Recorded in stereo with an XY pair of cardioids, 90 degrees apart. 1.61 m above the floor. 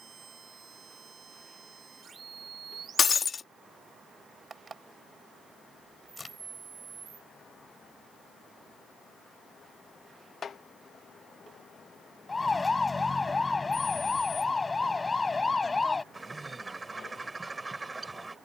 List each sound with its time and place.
3.0 s breaking glass: 45° left
4.5 s an alarm clock: 40° right
6.2 s a crack: 35° left
12.3 s a siren: 25° left
16.1 s a bird: 25° right